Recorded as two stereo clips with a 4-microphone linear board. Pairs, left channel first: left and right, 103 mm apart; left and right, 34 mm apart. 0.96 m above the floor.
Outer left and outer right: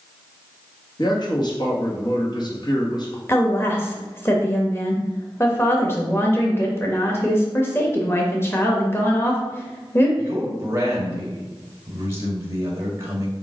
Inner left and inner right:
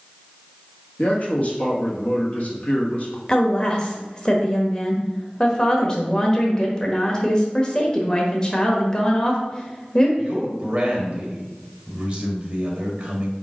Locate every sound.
1.0 s a man speaking: 50° left (ahead or behind), 1.6 m
3.3 s a woman speaking: 25° left (ahead or behind), 1.1 m
10.2 s a man speaking: 30° right (ahead or behind), 1.8 m